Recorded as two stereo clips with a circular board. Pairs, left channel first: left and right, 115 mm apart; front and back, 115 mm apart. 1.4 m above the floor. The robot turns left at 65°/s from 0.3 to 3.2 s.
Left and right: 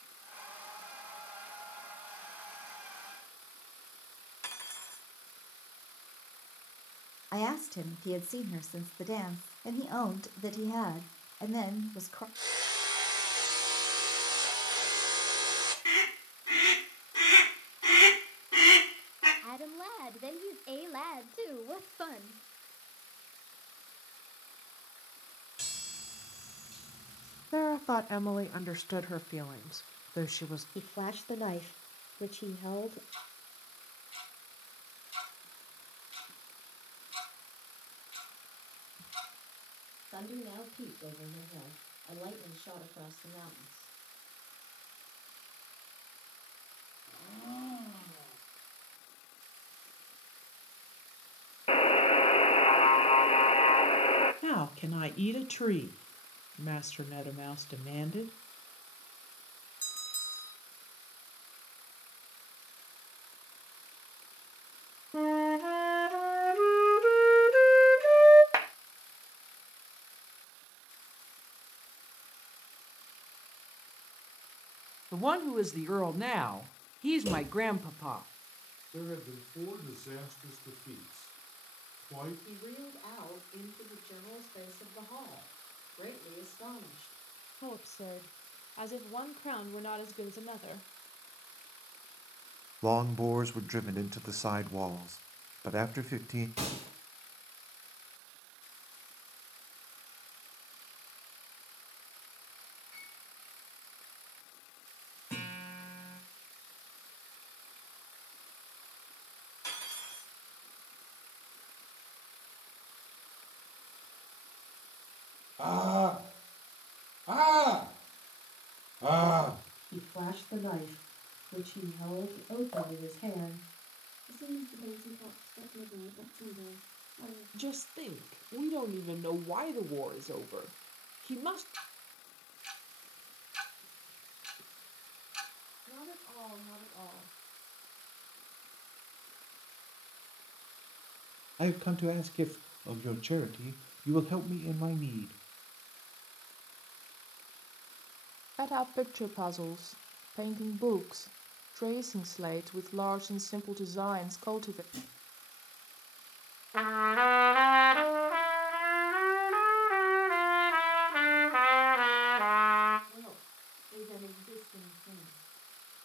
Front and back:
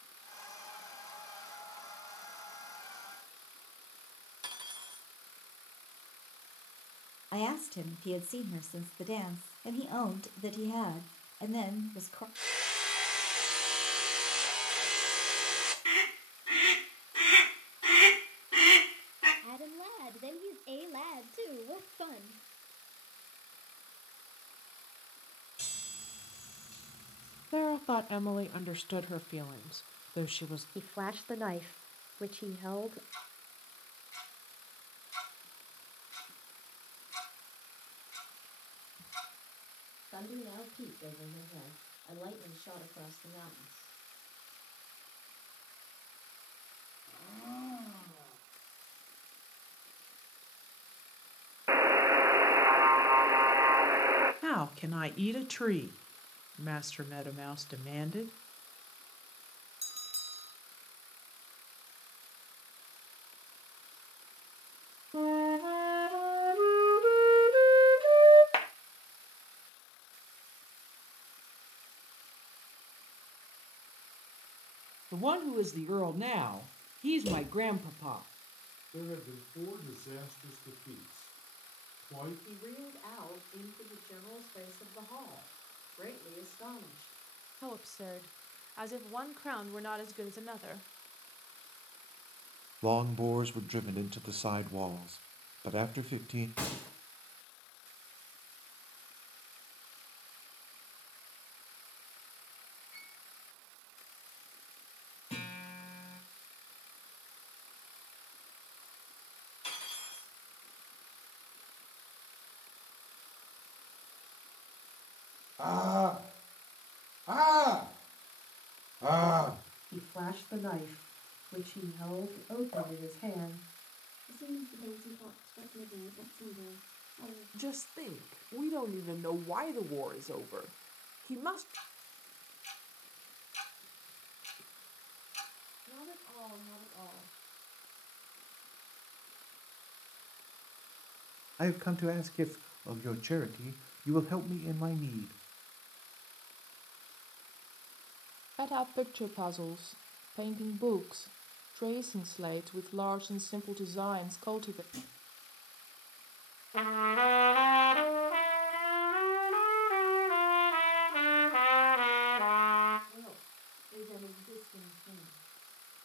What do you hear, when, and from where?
4.4 s cutlery clinking: 150° left, 0.6 m
7.3 s a woman speaking: 30° left, 1.0 m
12.3 s hammering: 100° right, 1.2 m
15.8 s a scream: 40° left, 5 m
19.4 s a woman speaking: 170° right, 0.6 m
25.6 s a chime: straight ahead, 6 m
27.5 s a woman speaking: 35° left, 0.5 m
30.8 s a woman speaking: 100° left, 0.6 m
33.1 s ticking: 60° right, 4 m
40.1 s a woman speaking: 45° right, 2.5 m
47.1 s a blender: 60° left, 1.8 m
51.7 s a buzzer: 120° left, 0.6 m
54.4 s a woman speaking: 90° left, 0.9 m
59.8 s a bell: 160° left, 1.3 m
65.1 s a flute: 175° right, 0.8 m
68.5 s a clap: 30° right, 1.5 m
75.1 s a woman speaking: 175° right, 0.9 m
77.2 s a drawer: 25° right, 4.5 m
78.9 s a man speaking: 5° left, 4.5 m
82.5 s a woman speaking: 55° left, 4 m
87.6 s a woman speaking: 95° left, 0.9 m
92.8 s a man speaking: 150° right, 0.7 m
96.6 s a gunshot: 75° right, 3 m
102.9 s a piano: 10° left, 7.5 m
105.3 s a guitar: 20° left, 7.5 m
109.6 s cutlery clinking: 30° left, 5 m
115.6 s a scream: 120° right, 1.8 m
119.9 s a woman speaking: 70° left, 3 m
122.7 s dripping: straight ahead, 2 m
124.3 s a woman speaking: 85° right, 4.5 m
127.5 s a woman speaking: 110° right, 0.7 m
131.7 s ticking: 5° right, 1.4 m
135.9 s a woman speaking: 20° left, 5 m
141.6 s a man speaking: 115° right, 0.9 m
148.6 s a woman speaking: 140° right, 0.6 m
154.9 s a thud: 50° left, 7.5 m
156.7 s a trumpet: 10° right, 1.3 m
163.1 s a woman speaking: 20° right, 3.5 m